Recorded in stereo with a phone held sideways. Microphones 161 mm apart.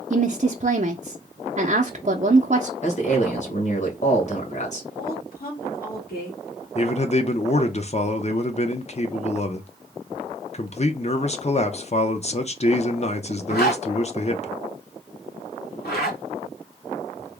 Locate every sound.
0.1 s a woman speaking: 45° right (ahead or behind), 0.5 m
2.8 s a man speaking: 45° left (ahead or behind), 1.2 m
5.0 s a woman speaking: 65° left (ahead or behind), 1.3 m
6.8 s a man speaking: 40° left (ahead or behind), 0.6 m
13.5 s a zipper: 75° left (ahead or behind), 1.6 m